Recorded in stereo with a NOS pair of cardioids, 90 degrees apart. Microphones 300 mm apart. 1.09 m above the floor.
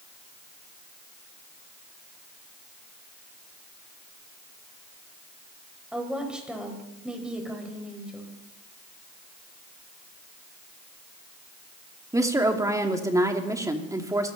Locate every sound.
5.9 s a woman speaking: 5° right, 5.5 m
12.1 s a woman speaking: 10° right, 2.5 m